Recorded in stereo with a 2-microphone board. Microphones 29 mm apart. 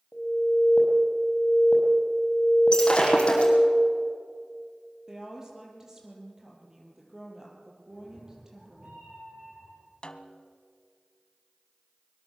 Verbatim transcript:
They always liked to swim in company with a grown-up of buoyant temperament.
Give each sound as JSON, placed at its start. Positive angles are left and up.
{"t": 0.1, "sound": "an alarm", "side_deg": 55, "distance_m": 6.0}
{"t": 2.7, "sound": "breaking glass", "side_deg": 35, "distance_m": 6.0}
{"t": 5.1, "sound": "a woman speaking", "side_deg": -20, "distance_m": 6.5}
{"t": 7.9, "sound": "a cat meowing", "side_deg": -60, "distance_m": 9.0}
{"t": 10.0, "sound": "a snare drum", "side_deg": 35, "distance_m": 1.2}